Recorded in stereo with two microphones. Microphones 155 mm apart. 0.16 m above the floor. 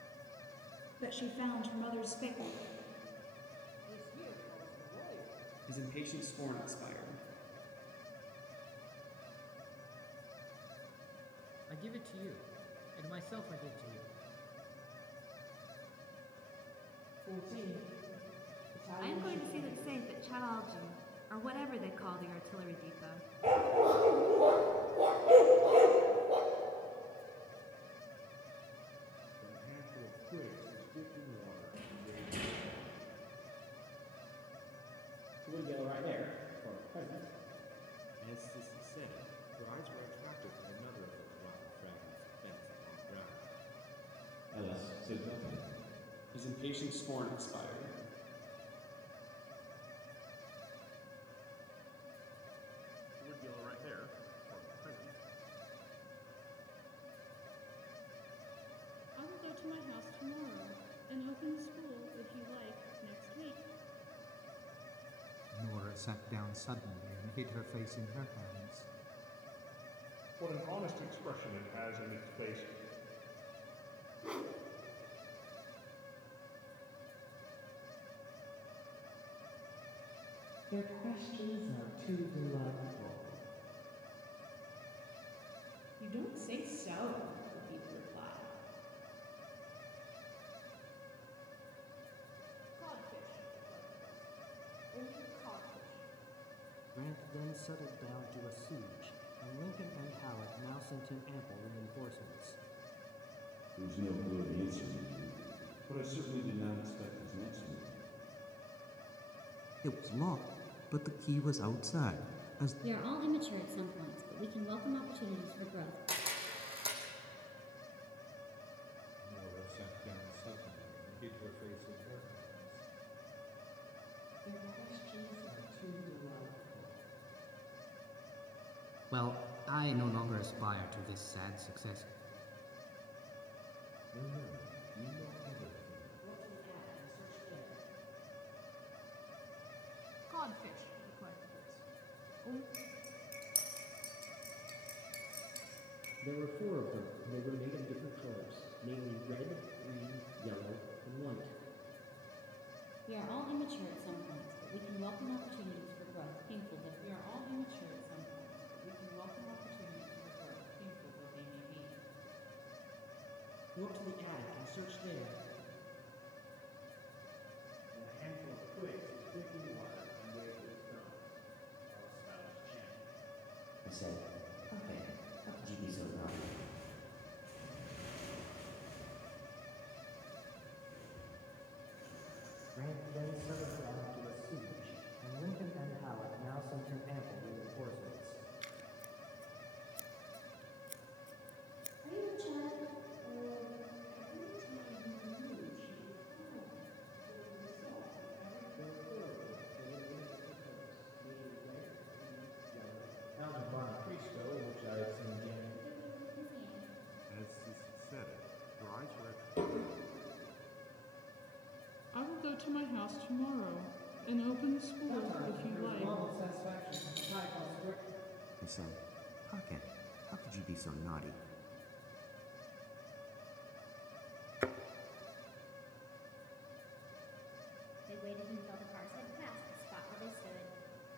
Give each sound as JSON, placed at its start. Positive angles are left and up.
{"t": 1.0, "sound": "a woman speaking", "side_deg": 50, "distance_m": 2.5}
{"t": 2.4, "sound": "a snare drum", "side_deg": 20, "distance_m": 3.5}
{"t": 3.9, "sound": "a woman speaking", "side_deg": 70, "distance_m": 4.0}
{"t": 5.7, "sound": "a man speaking", "side_deg": 55, "distance_m": 3.0}
{"t": 11.7, "sound": "a man speaking", "side_deg": 5, "distance_m": 1.8}
{"t": 17.3, "sound": "a woman speaking", "side_deg": -15, "distance_m": 6.0}
{"t": 19.0, "sound": "a woman speaking", "side_deg": -10, "distance_m": 1.8}
{"t": 23.4, "sound": "a dog barking", "side_deg": -40, "distance_m": 4.5}
{"t": 29.4, "sound": "a man speaking", "side_deg": -40, "distance_m": 2.5}
{"t": 31.7, "sound": "a rattle", "side_deg": -65, "distance_m": 9.0}
{"t": 35.5, "sound": "a man speaking", "side_deg": -30, "distance_m": 3.0}
{"t": 38.2, "sound": "a man speaking", "side_deg": 50, "distance_m": 2.0}
{"t": 44.5, "sound": "a man speaking", "side_deg": -55, "distance_m": 4.0}
{"t": 46.3, "sound": "a man speaking", "side_deg": 40, "distance_m": 4.5}
{"t": 53.2, "sound": "a man speaking", "side_deg": -15, "distance_m": 1.8}
{"t": 59.1, "sound": "a woman speaking", "side_deg": -45, "distance_m": 1.5}
{"t": 65.5, "sound": "a man speaking", "side_deg": -20, "distance_m": 1.0}
{"t": 70.4, "sound": "a man speaking", "side_deg": -25, "distance_m": 4.0}
{"t": 74.2, "sound": "a whoosh", "side_deg": -5, "distance_m": 1.4}
{"t": 80.7, "sound": "a woman speaking", "side_deg": 65, "distance_m": 3.5}
{"t": 86.0, "sound": "a woman speaking", "side_deg": -75, "distance_m": 4.5}
{"t": 92.8, "sound": "a woman speaking", "side_deg": 15, "distance_m": 5.0}
{"t": 97.0, "sound": "a man speaking", "side_deg": 40, "distance_m": 1.5}
{"t": 103.8, "sound": "a man speaking", "side_deg": -20, "distance_m": 4.0}
{"t": 109.8, "sound": "a woman speaking", "side_deg": 20, "distance_m": 1.1}
{"t": 112.8, "sound": "a woman speaking", "side_deg": -40, "distance_m": 2.0}
{"t": 116.1, "sound": "a camera shutter", "side_deg": -35, "distance_m": 3.5}
{"t": 119.2, "sound": "a man speaking", "side_deg": -15, "distance_m": 3.5}
{"t": 124.5, "sound": "a woman speaking", "side_deg": 65, "distance_m": 6.0}
{"t": 129.1, "sound": "a man speaking", "side_deg": -30, "distance_m": 1.4}
{"t": 134.1, "sound": "a man speaking", "side_deg": 15, "distance_m": 4.0}
{"t": 136.2, "sound": "a man speaking", "side_deg": 55, "distance_m": 9.5}
{"t": 140.3, "sound": "a woman speaking", "side_deg": -20, "distance_m": 1.3}
{"t": 142.7, "sound": "cutlery clinking", "side_deg": -75, "distance_m": 3.0}
{"t": 146.2, "sound": "a man speaking", "side_deg": -40, "distance_m": 1.9}
{"t": 153.1, "sound": "a woman speaking", "side_deg": 45, "distance_m": 4.0}
{"t": 157.0, "sound": "a woman speaking", "side_deg": -10, "distance_m": 5.0}
{"t": 163.8, "sound": "a man speaking", "side_deg": 45, "distance_m": 2.5}
{"t": 167.9, "sound": "a man speaking", "side_deg": -35, "distance_m": 6.0}
{"t": 173.8, "sound": "a man speaking", "side_deg": 55, "distance_m": 7.5}
{"t": 176.3, "sound": "tearing paper", "side_deg": 90, "distance_m": 9.0}
{"t": 182.8, "sound": "a man speaking", "side_deg": -5, "distance_m": 9.0}
{"t": 188.6, "sound": "scissors", "side_deg": -55, "distance_m": 0.9}
{"t": 192.0, "sound": "a woman speaking", "side_deg": -50, "distance_m": 10.0}
{"t": 194.1, "sound": "a woman speaking", "side_deg": 75, "distance_m": 8.5}
{"t": 198.7, "sound": "a man speaking", "side_deg": 65, "distance_m": 4.5}
{"t": 203.4, "sound": "a man speaking", "side_deg": -60, "distance_m": 6.5}
{"t": 205.7, "sound": "a woman speaking", "side_deg": -70, "distance_m": 7.5}
{"t": 207.3, "sound": "a man speaking", "side_deg": 15, "distance_m": 1.4}
{"t": 209.6, "sound": "dishes clattering", "side_deg": 55, "distance_m": 3.0}
{"t": 212.1, "sound": "a woman speaking", "side_deg": 45, "distance_m": 1.4}
{"t": 215.1, "sound": "a man speaking", "side_deg": -55, "distance_m": 7.0}
{"t": 216.9, "sound": "a dropped coin", "side_deg": -35, "distance_m": 8.0}
{"t": 218.6, "sound": "a man speaking", "side_deg": -20, "distance_m": 1.4}
{"t": 224.6, "sound": "a thud", "side_deg": -15, "distance_m": 0.8}
{"t": 228.1, "sound": "a woman speaking", "side_deg": 10, "distance_m": 3.5}